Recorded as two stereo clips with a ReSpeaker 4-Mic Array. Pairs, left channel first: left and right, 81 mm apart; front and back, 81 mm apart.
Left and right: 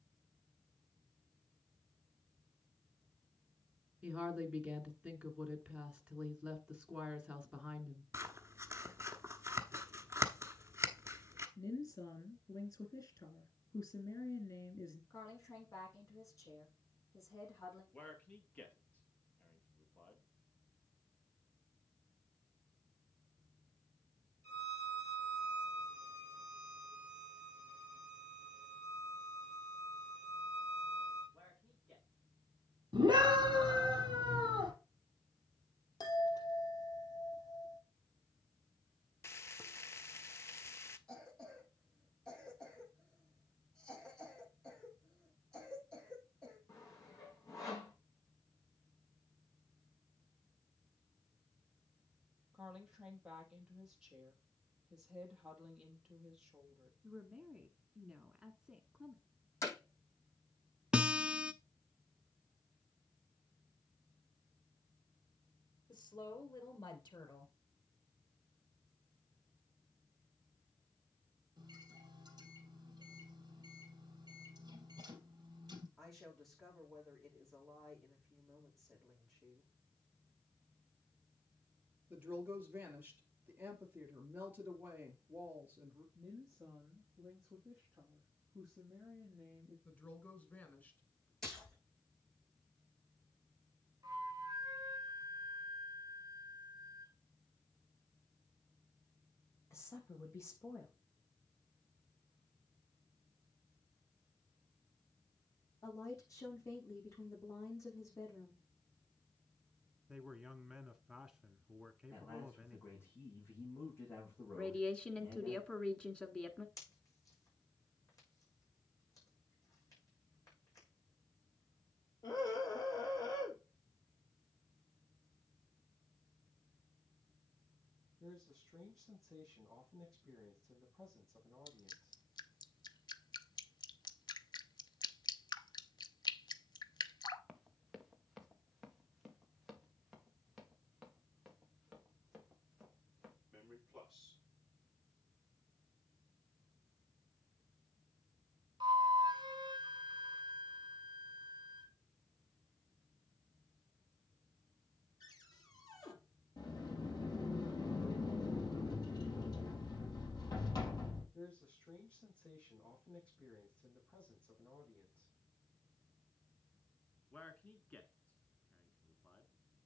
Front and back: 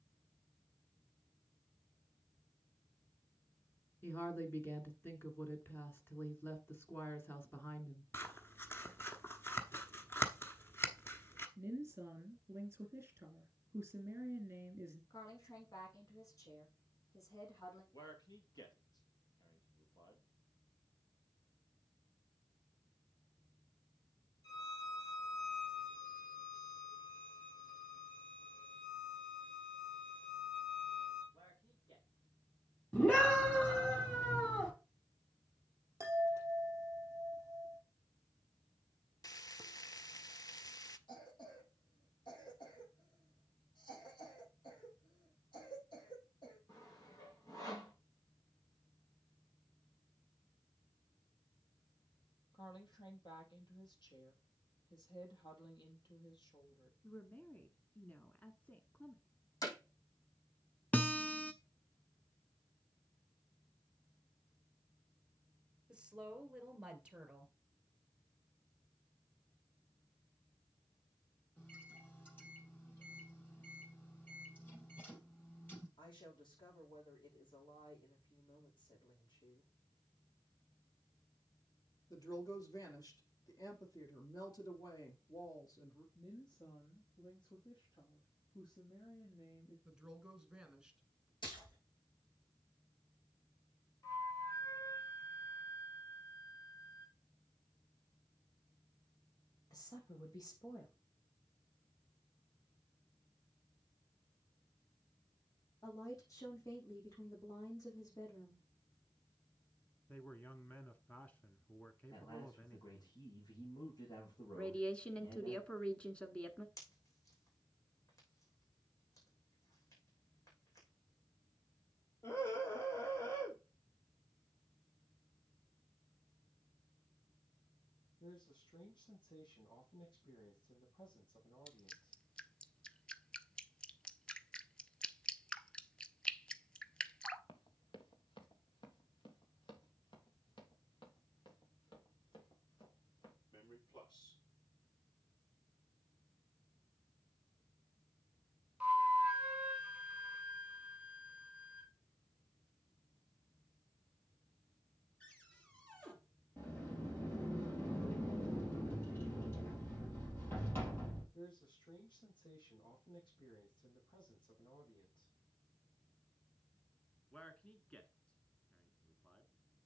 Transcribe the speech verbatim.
He hardly began to think of what had passed till he left the squire's house behind him. Nin's son links with Ishtar, whose Sumerian name is... Carling shrank back into his chair, his head huddling... Where can he get it? Harrington replied. Where can he get it? No! Carling shrank back into his chair, his head huddling into his shoulder. We were married, you know, at Saint Clement. The slow little mud turtle. I shall discover whether it is a lie in a few moments, said Ling Chu. The Drilgos vanished. The amphitheater melted away. Walls and... Nin's son links with Ishtar, whose Sumerian name is... The Drilgos vanished. The supper would be spoiled. A light shone faintly between the blinds of his bedroom. They were young men of fashion who were capable of anything. With a great heave, he moved it out of the road. Radiation into the upper regions of the atmosphere. There is a strange sensation often experienced in the presence of an audience. Memory Plus. There is a strange sensation often experienced in the presence of an audience. Where can he get it? Harrington replied.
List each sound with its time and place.
4.0 s a woman speaking: 25° right, 1.9 m
8.1 s scissors: 50° right, 1.0 m
11.6 s a woman speaking: 120° left, 3 m
15.1 s a woman speaking: 45° left, 7.5 m
17.9 s a man speaking: 20° left, 2.5 m
24.4 s a violin: 35° left, 5 m
31.3 s a man speaking: 10° left, 6 m
32.9 s a scream: 70° right, 3.5 m
36.0 s a chime: 125° left, 2.5 m
39.2 s frying: 35° left, 0.6 m
41.1 s a cough: 10° left, 5.5 m
46.7 s sawing: 40° left, 4 m
52.5 s a woman speaking: 10° right, 3 m
57.0 s a woman speaking: 25° right, 1.1 m
59.6 s hammering: 40° left, 6.5 m
60.9 s a guitar: 30° right, 0.8 m
65.9 s a woman speaking: 105° left, 2 m
71.6 s a microwave: 65° right, 3 m
76.0 s a woman speaking: 5° left, 7.5 m
82.1 s a woman speaking: 25° right, 3 m
86.2 s a woman speaking: 10° right, 5.5 m
89.8 s a woman speaking: 115° left, 1.7 m
91.4 s a splash: 10° left, 4.5 m
94.0 s a flute: 45° right, 3 m
99.7 s a woman speaking: 40° left, 4.5 m
105.8 s a woman speaking: 40° left, 5.5 m
110.1 s a man speaking: 10° right, 1.1 m
112.1 s a man speaking: 30° left, 6 m
114.5 s a woman speaking: 40° left, 1.2 m
116.8 s a pop: 45° left, 6.5 m
122.2 s a scream: 55° left, 4.5 m
128.2 s a man speaking: 5° left, 6.5 m
131.7 s dripping: 75° left, 0.6 m
137.5 s running footsteps: straight ahead, 1.3 m; by 143.4 s 5° right, 5.5 m
143.5 s a man speaking: straight ahead, 6 m
148.8 s a flute: 100° right, 1.1 m
155.2 s a cupboard door: 70° left, 2.5 m
156.6 s a sliding door: 60° left, 3.5 m
161.3 s a man speaking: 15° left, 6.5 m
167.3 s a man speaking: 55° left, 1.1 m